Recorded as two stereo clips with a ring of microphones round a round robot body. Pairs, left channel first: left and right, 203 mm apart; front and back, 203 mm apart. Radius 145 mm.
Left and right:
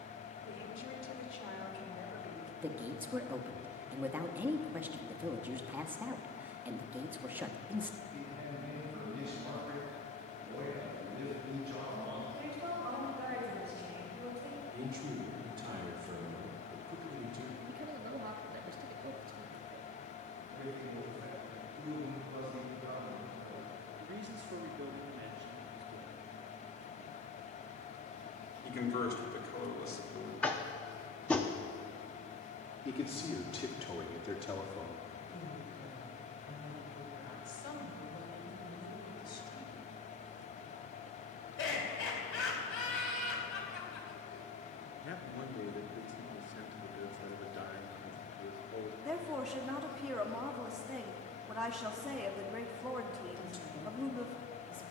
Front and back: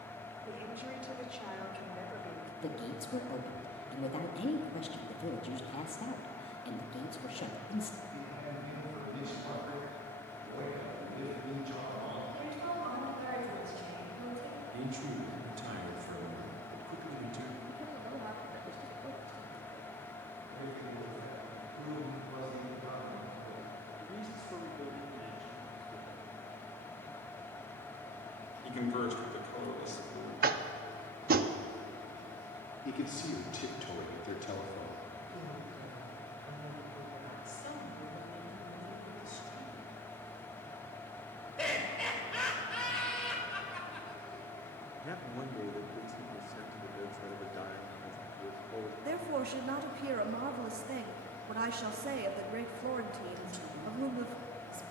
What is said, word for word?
The injury to the child can never be. The gates were opened, and without any question the villagers passed out, and the gates were shut instantly. Intruder retired for a moment, but quickly returned. Reasons for rebuilding mansion. He conversed with the colorless support. He could see her tiptoeing at their telephone. One day that Dixon was sent to the bedside of a dying husband. Therefore should not appear a marvelous thing what I shall say of the great Florentines, of whom with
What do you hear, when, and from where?
0.5 s a woman speaking: 105° left, 2 m; by 2.5 s 85° left, 3 m
2.5 s a man speaking: 20° right, 1.2 m
8.0 s a man speaking: straight behind, 6 m
12.3 s a woman speaking: 170° right, 4 m
14.7 s a man speaking: 160° right, 1.9 m
17.6 s a woman speaking: 105° right, 0.7 m
20.5 s a man speaking: 150° right, 4.5 m
24.0 s a man speaking: 90° right, 1.2 m
28.6 s a man speaking: 55° left, 2.5 m
30.4 s tapping: 170° left, 0.7 m
32.9 s a man speaking: 35° left, 1.5 m
35.2 s a woman speaking: 115° left, 2.5 m
37.5 s a woman speaking: 50° left, 3 m
41.6 s laughter: 85° left, 3 m
45.0 s a man speaking: 75° left, 1.5 m
49.0 s a woman speaking: straight behind, 0.8 m
53.4 s a woman speaking: 140° left, 1.8 m